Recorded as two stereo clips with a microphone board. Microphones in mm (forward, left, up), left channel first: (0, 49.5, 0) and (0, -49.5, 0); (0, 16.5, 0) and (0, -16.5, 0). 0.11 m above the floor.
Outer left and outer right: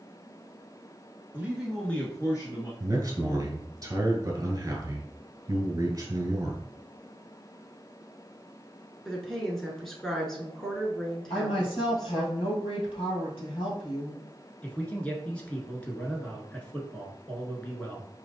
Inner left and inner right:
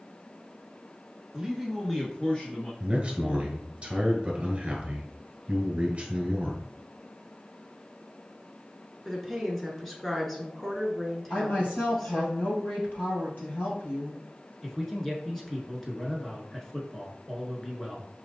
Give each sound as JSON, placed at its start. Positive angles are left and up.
{"t": 1.3, "sound": "a man speaking", "side_deg": -20, "distance_m": 1.1}
{"t": 2.8, "sound": "a man speaking", "side_deg": -35, "distance_m": 1.5}
{"t": 9.1, "sound": "a woman speaking", "side_deg": 5, "distance_m": 1.2}
{"t": 11.3, "sound": "a woman speaking", "side_deg": 65, "distance_m": 2.5}
{"t": 14.6, "sound": "a man speaking", "side_deg": 15, "distance_m": 1.1}